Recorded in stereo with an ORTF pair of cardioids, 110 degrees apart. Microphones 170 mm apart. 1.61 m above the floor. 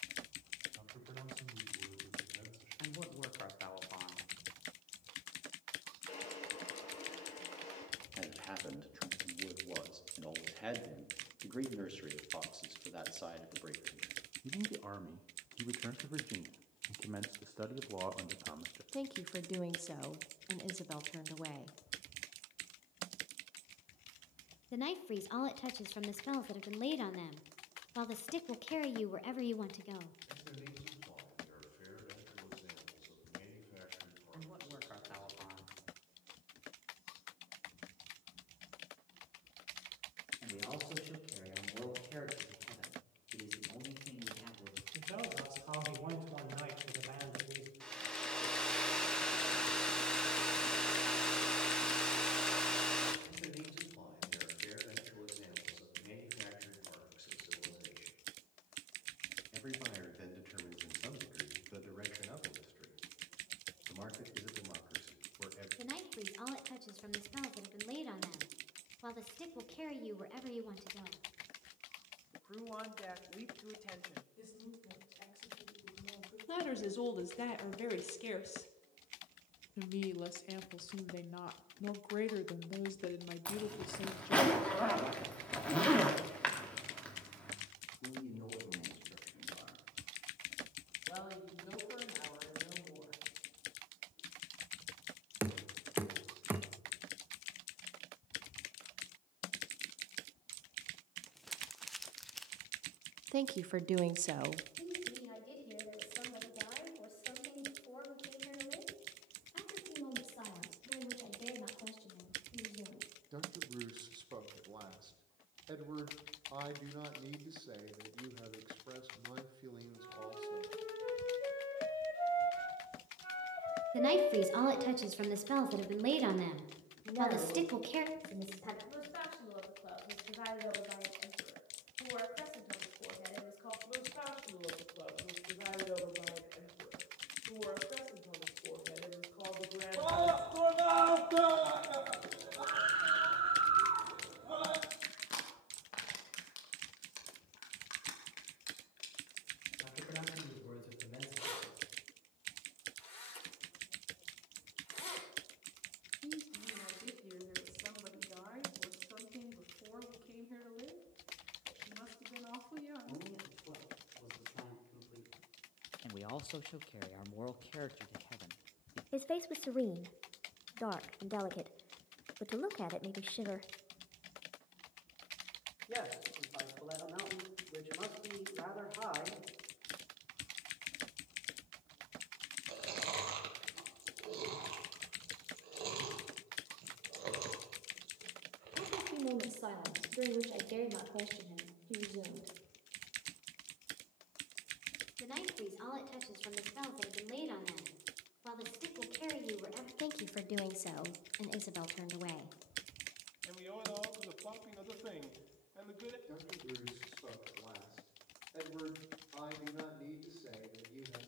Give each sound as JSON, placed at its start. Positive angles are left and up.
{"t": 0.8, "sound": "a man speaking", "azimuth_deg": -35, "distance_m": 5.0}
{"t": 2.8, "sound": "a man speaking", "azimuth_deg": 70, "distance_m": 1.5}
{"t": 6.1, "sound": "a drawer", "azimuth_deg": 45, "distance_m": 3.5}
{"t": 8.2, "sound": "a man speaking", "azimuth_deg": -5, "distance_m": 2.5}
{"t": 14.4, "sound": "a man speaking", "azimuth_deg": -15, "distance_m": 0.7}
{"t": 18.9, "sound": "a woman speaking", "azimuth_deg": 0, "distance_m": 0.7}
{"t": 24.7, "sound": "a woman speaking", "azimuth_deg": 40, "distance_m": 0.7}
{"t": 30.3, "sound": "a man speaking", "azimuth_deg": 55, "distance_m": 6.0}
{"t": 34.3, "sound": "a man speaking", "azimuth_deg": -5, "distance_m": 4.0}
{"t": 40.4, "sound": "a man speaking", "azimuth_deg": 0, "distance_m": 3.5}
{"t": 44.9, "sound": "a man speaking", "azimuth_deg": -55, "distance_m": 4.0}
{"t": 47.8, "sound": "a hair dryer", "azimuth_deg": 5, "distance_m": 1.7}
{"t": 53.2, "sound": "a man speaking", "azimuth_deg": 65, "distance_m": 6.5}
{"t": 59.5, "sound": "a man speaking", "azimuth_deg": 0, "distance_m": 4.0}
{"t": 65.8, "sound": "a woman speaking", "azimuth_deg": 5, "distance_m": 2.5}
{"t": 72.3, "sound": "a woman speaking", "azimuth_deg": 5, "distance_m": 2.0}
{"t": 74.4, "sound": "a woman speaking", "azimuth_deg": 60, "distance_m": 6.0}
{"t": 76.5, "sound": "a woman speaking", "azimuth_deg": 40, "distance_m": 1.7}
{"t": 79.8, "sound": "a woman speaking", "azimuth_deg": 55, "distance_m": 0.6}
{"t": 83.5, "sound": "a zipper", "azimuth_deg": 5, "distance_m": 2.5}
{"t": 88.0, "sound": "a man speaking", "azimuth_deg": 60, "distance_m": 5.0}
{"t": 91.1, "sound": "a woman speaking", "azimuth_deg": 30, "distance_m": 10.0}
{"t": 95.4, "sound": "knocking", "azimuth_deg": -10, "distance_m": 0.7}
{"t": 101.2, "sound": "crumpling", "azimuth_deg": 0, "distance_m": 0.7}
{"t": 103.3, "sound": "a woman speaking", "azimuth_deg": -55, "distance_m": 0.5}
{"t": 104.8, "sound": "a woman speaking", "azimuth_deg": 30, "distance_m": 9.5}
{"t": 109.5, "sound": "a woman speaking", "azimuth_deg": 40, "distance_m": 7.5}
{"t": 113.3, "sound": "a man speaking", "azimuth_deg": -25, "distance_m": 1.8}
{"t": 120.0, "sound": "a flute", "azimuth_deg": 30, "distance_m": 9.5}
{"t": 123.9, "sound": "a woman speaking", "azimuth_deg": -50, "distance_m": 1.9}
{"t": 127.0, "sound": "a woman speaking", "azimuth_deg": 15, "distance_m": 5.5}
{"t": 128.9, "sound": "a woman speaking", "azimuth_deg": 60, "distance_m": 3.0}
{"t": 133.8, "sound": "a woman speaking", "azimuth_deg": 45, "distance_m": 8.0}
{"t": 140.0, "sound": "a scream", "azimuth_deg": -35, "distance_m": 3.0}
{"t": 144.9, "sound": "crushing", "azimuth_deg": 50, "distance_m": 2.5}
{"t": 149.8, "sound": "a man speaking", "azimuth_deg": 60, "distance_m": 7.0}
{"t": 151.4, "sound": "keys jangling", "azimuth_deg": 35, "distance_m": 9.5}
{"t": 156.2, "sound": "a woman speaking", "azimuth_deg": -5, "distance_m": 4.5}
{"t": 163.1, "sound": "a man speaking", "azimuth_deg": 55, "distance_m": 6.5}
{"t": 166.0, "sound": "a man speaking", "azimuth_deg": 30, "distance_m": 0.7}
{"t": 169.1, "sound": "a woman speaking", "azimuth_deg": 10, "distance_m": 0.5}
{"t": 175.9, "sound": "a man speaking", "azimuth_deg": 5, "distance_m": 5.0}
{"t": 182.7, "sound": "chewing", "azimuth_deg": -70, "distance_m": 2.5}
{"t": 188.8, "sound": "a woman speaking", "azimuth_deg": -65, "distance_m": 5.0}
{"t": 195.2, "sound": "a woman speaking", "azimuth_deg": 5, "distance_m": 5.0}
{"t": 200.0, "sound": "a woman speaking", "azimuth_deg": 65, "distance_m": 1.1}
{"t": 203.4, "sound": "a man speaking", "azimuth_deg": -5, "distance_m": 3.0}
{"t": 206.3, "sound": "a man speaking", "azimuth_deg": 0, "distance_m": 5.5}